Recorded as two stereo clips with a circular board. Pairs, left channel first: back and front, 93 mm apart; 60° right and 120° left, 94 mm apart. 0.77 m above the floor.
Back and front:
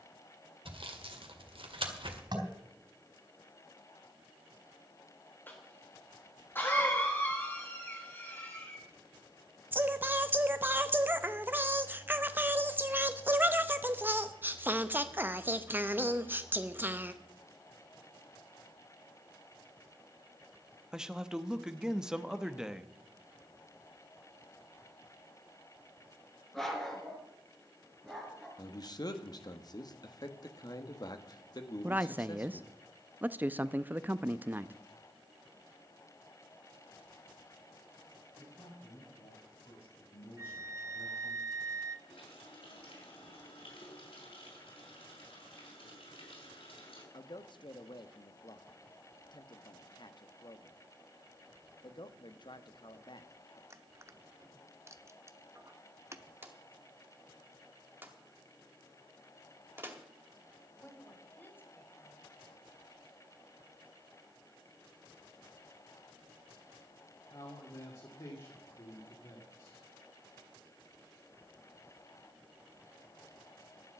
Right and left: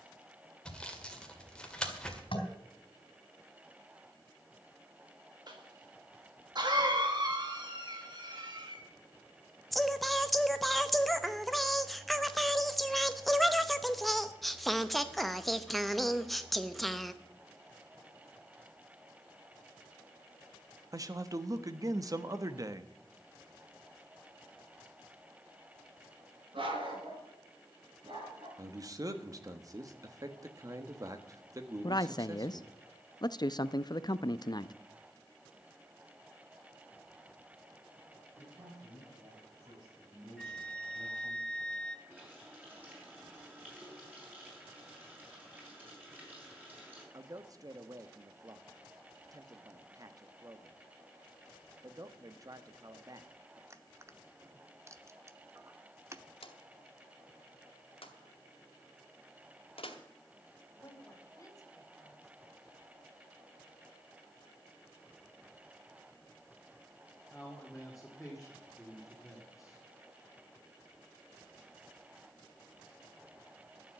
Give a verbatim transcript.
Santa Claus is coming to town. I shall have to look again some other day. Maybe circumstances affect the kind of act that will be successful. What I say is, let's do something for the company tonight. A goat strayed away from the flock, tempted by a patch of clover. The goatherd tried to call it back. How emancipation begins.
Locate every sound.
0.7 s sawing: 20° left, 2 m
2.3 s tapping: 40° right, 3.5 m
5.5 s a cough: 120° left, 1.6 m
9.7 s singing: 25° left, 0.8 m
20.9 s a man speaking: 80° left, 0.9 m
26.5 s a dog barking: 95° left, 4 m
28.6 s a man speaking: 155° left, 1.4 m
31.8 s a man speaking: 65° right, 0.5 m
38.4 s a man speaking: 155° left, 5 m
40.4 s a flute: 10° left, 1.1 m
42.1 s a running tap: 170° right, 5.5 m
47.1 s a man speaking: 160° left, 1.0 m
53.7 s crushing: 60° left, 0.8 m
56.4 s a drawer: 65° right, 2 m
60.8 s a woman speaking: 115° right, 2.5 m
67.3 s a man speaking: 150° right, 2.5 m